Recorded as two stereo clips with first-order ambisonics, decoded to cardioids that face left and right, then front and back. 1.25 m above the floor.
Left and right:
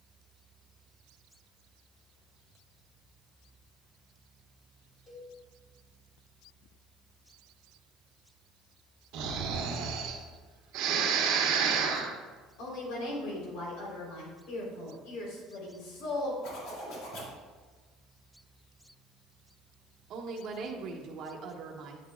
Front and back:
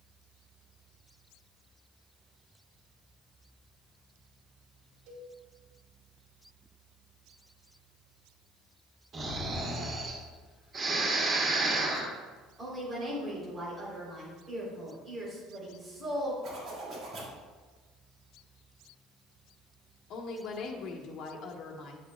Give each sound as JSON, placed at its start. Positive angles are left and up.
{"t": 5.1, "sound": "a cowbell", "azimuth_deg": 165, "distance_m": 3.0}
{"t": 9.1, "sound": "snoring", "azimuth_deg": -115, "distance_m": 2.0}
{"t": 12.6, "sound": "a woman speaking", "azimuth_deg": 105, "distance_m": 3.5}
{"t": 16.4, "sound": "a zipper", "azimuth_deg": 120, "distance_m": 2.5}
{"t": 20.1, "sound": "a woman speaking", "azimuth_deg": -45, "distance_m": 1.3}